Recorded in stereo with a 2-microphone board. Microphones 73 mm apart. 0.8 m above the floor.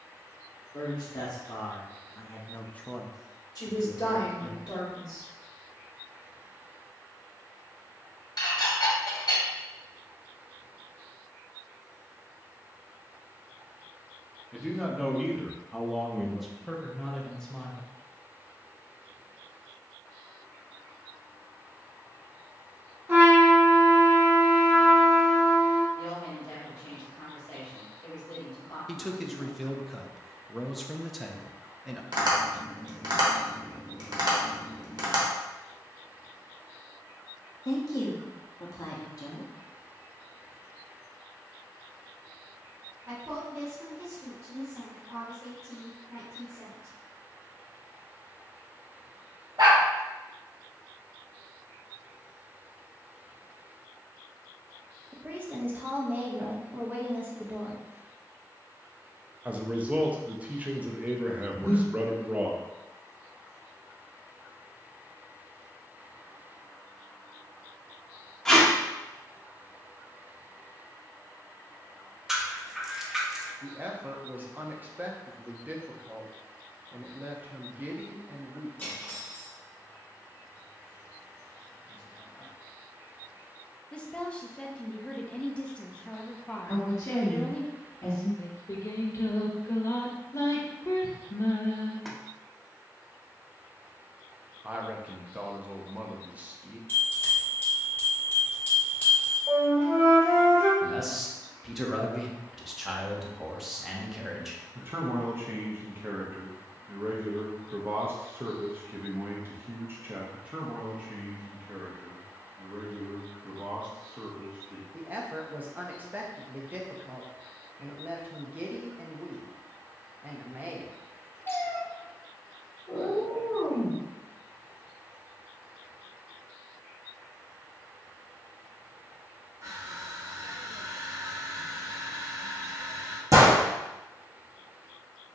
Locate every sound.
0.7 s a man speaking: 75° left (ahead or behind), 1.3 m; by 4.5 s 50° right (ahead or behind), 1.1 m
3.5 s a woman speaking: 65° left (ahead or behind), 1.9 m
8.4 s dishes clattering: 70° left (ahead or behind), 1.6 m
14.5 s a man speaking: centre (ahead or behind), 0.7 m
16.7 s a man speaking: 10° left (ahead or behind), 0.8 m
23.1 s a trumpet: 30° right (ahead or behind), 1.0 m
26.0 s a woman speaking: 70° left (ahead or behind), 2.0 m
28.9 s a man speaking: centre (ahead or behind), 0.5 m
32.1 s tapping: 80° right, 1.0 m
37.6 s a woman speaking: 60° left (ahead or behind), 1.0 m
43.1 s a woman speaking: 45° right (ahead or behind), 1.0 m
49.6 s a dog barking: 75° right (ahead or behind), 1.3 m
55.1 s a woman speaking: 25° right (ahead or behind), 0.7 m
59.5 s a man speaking: 20° right (ahead or behind), 0.5 m
61.5 s breathing: 35° left (ahead or behind), 1.9 m
68.5 s tape being pulled: 10° left (ahead or behind), 0.9 m
72.3 s a rattle: 5° right (ahead or behind), 0.7 m
73.6 s a woman speaking: 25° right (ahead or behind), 0.7 m
78.8 s cutlery clinking: 25° left (ahead or behind), 1.4 m
83.9 s a woman speaking: 15° left (ahead or behind), 0.6 m
86.7 s a woman speaking: 45° left (ahead or behind), 1.9 m
88.4 s singing: 45° left (ahead or behind), 0.6 m
92.0 s a splash: centre (ahead or behind), 0.6 m
94.6 s a man speaking: 20° right (ahead or behind), 0.6 m
96.9 s a bell: 30° left (ahead or behind), 1.5 m
99.5 s a flute: 40° right (ahead or behind), 1.2 m
100.8 s a man speaking: 5° right (ahead or behind), 0.7 m
104.8 s a man speaking: 30° right (ahead or behind), 0.7 m
110.3 s a man speaking: 20° right (ahead or behind), 0.8 m
114.9 s a woman speaking: 25° right (ahead or behind), 0.6 m
121.5 s a cat meowing: 35° left (ahead or behind), 0.7 m
122.9 s a cat meowing: 30° left (ahead or behind), 1.5 m
129.6 s crushing: 45° right (ahead or behind), 0.6 m
133.3 s a gunshot: 50° right (ahead or behind), 1.2 m